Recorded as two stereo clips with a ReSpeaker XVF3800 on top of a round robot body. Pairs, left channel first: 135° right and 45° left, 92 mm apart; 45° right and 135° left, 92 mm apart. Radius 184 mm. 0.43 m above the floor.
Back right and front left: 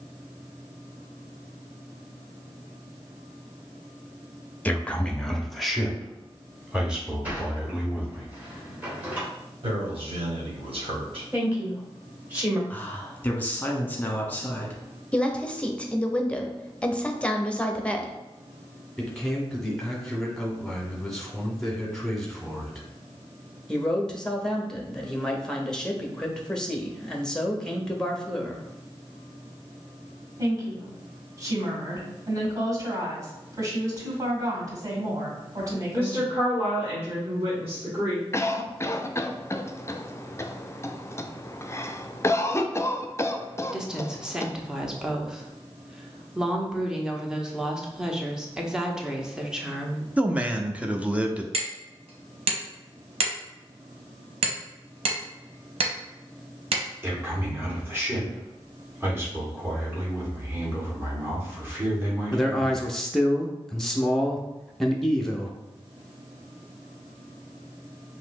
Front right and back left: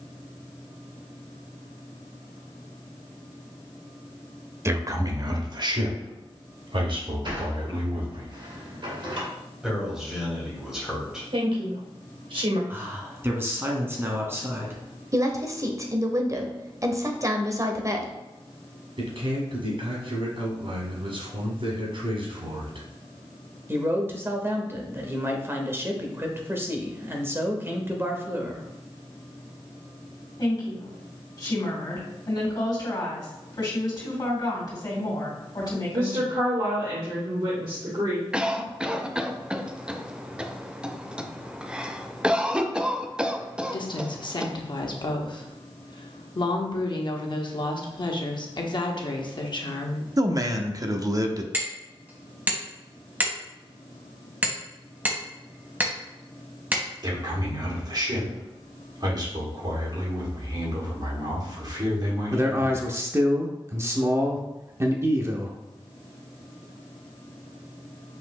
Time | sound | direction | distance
4.7 | a man speaking | 165° left | 0.9 m
7.2 | a sliding door | 115° left | 2 m
9.6 | a man speaking | 50° left | 1.9 m
11.3 | a woman speaking | 120° left | 2 m
12.7 | a man speaking | 170° left | 1.5 m
15.1 | a woman speaking | 155° left | 1.1 m
19.0 | a man speaking | 140° left | 1.9 m
23.7 | a man speaking | 150° left | 1.1 m
30.4 | a woman speaking | straight ahead | 2.5 m
35.9 | a woman speaking | 105° left | 2 m
38.3 | a cough | 155° right | 0.8 m
43.7 | a woman speaking | 35° right | 1.1 m
50.2 | a man speaking | 115° left | 0.8 m
51.5 | hammering | 60° left | 1.1 m
57.0 | a man speaking | 105° left | 2 m
62.3 | a man speaking | 140° left | 0.8 m